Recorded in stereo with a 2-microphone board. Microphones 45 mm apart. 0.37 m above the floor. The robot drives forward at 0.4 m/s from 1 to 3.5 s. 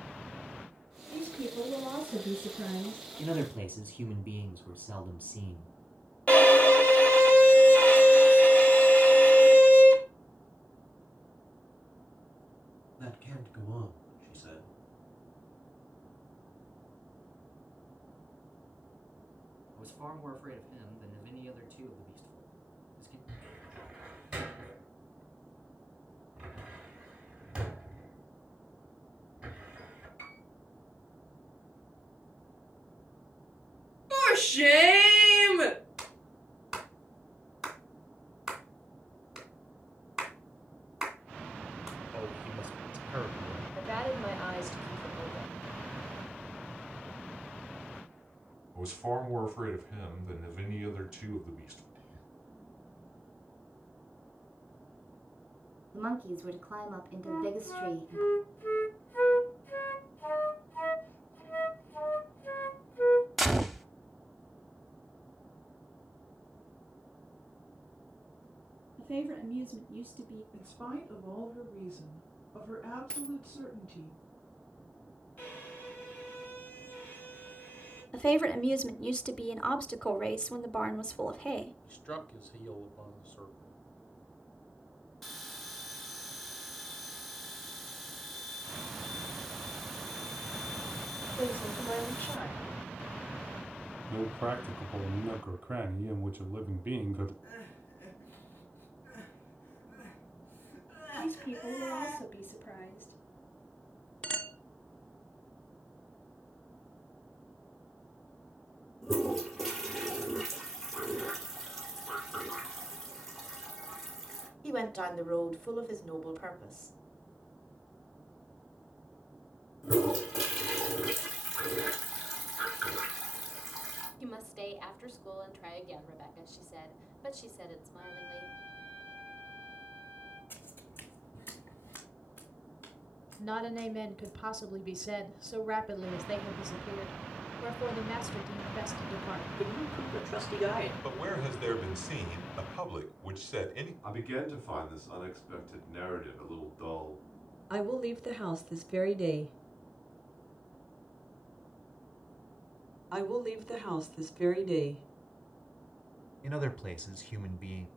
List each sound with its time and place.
1.1 s a woman speaking: 40° right (ahead or behind), 3.5 m; by 3.1 s 35° right (ahead or behind), 4 m
3.2 s a man speaking: 40° right (ahead or behind), 3 m
6.3 s a violin: 30° left (ahead or behind), 1.3 m
13.0 s a man speaking: 30° left (ahead or behind), 4.5 m
19.8 s a man speaking: 30° right (ahead or behind), 2.5 m
23.3 s a cupboard door: 15° right (ahead or behind), 2.5 m
30.2 s a piano: 30° left (ahead or behind), 4 m
34.1 s a shout: 5° left (ahead or behind), 5.5 m
36.0 s a clap: 10° right (ahead or behind), 3 m
42.1 s a man speaking: 30° right (ahead or behind), 1.2 m
43.8 s a woman speaking: centre (ahead or behind), 1.3 m
48.8 s a man speaking: 15° right (ahead or behind), 3.5 m
52.0 s whispering: 25° right (ahead or behind), 1.7 m
55.9 s a woman speaking: 30° right (ahead or behind), 3 m
57.2 s a flute: 45° left (ahead or behind), 0.6 m
63.4 s a gunshot: centre (ahead or behind), 0.6 m
69.0 s a woman speaking: 35° right (ahead or behind), 4.5 m
70.5 s a woman speaking: 20° left (ahead or behind), 2.5 m
73.1 s a dropped coin: 20° left (ahead or behind), 0.9 m
75.4 s a violin: 40° left (ahead or behind), 3 m
78.1 s a woman speaking: 20° left (ahead or behind), 0.8 m
81.8 s a man speaking: 25° left (ahead or behind), 1.3 m
85.2 s a bell: 5° left (ahead or behind), 0.8 m
91.4 s a woman speaking: 30° left (ahead or behind), 2.0 m
94.1 s a man speaking: 45° right (ahead or behind), 1.8 m
97.4 s crying: 45° left (ahead or behind), 2.5 m
101.2 s a woman speaking: 50° left (ahead or behind), 2.5 m
104.2 s a clink: 25° left (ahead or behind), 0.8 m
109.0 s a toilet flushing: 5° left (ahead or behind), 3.5 m
114.6 s a woman speaking: 15° left (ahead or behind), 1.7 m
119.8 s a toilet flushing: centre (ahead or behind), 3 m
124.2 s a woman speaking: 5° left (ahead or behind), 1.4 m
128.0 s a trumpet: 50° left (ahead or behind), 3.5 m
130.5 s footsteps: 50° left (ahead or behind), 1.0 m
133.4 s a woman speaking: 15° right (ahead or behind), 0.9 m
139.6 s a man speaking: centre (ahead or behind), 6 m
141.0 s a man speaking: 15° right (ahead or behind), 1.6 m
144.0 s a man speaking: 25° left (ahead or behind), 4.5 m
147.7 s a woman speaking: 15° right (ahead or behind), 1.0 m
153.1 s a woman speaking: 15° right (ahead or behind), 1.3 m
156.4 s a man speaking: 20° left (ahead or behind), 0.8 m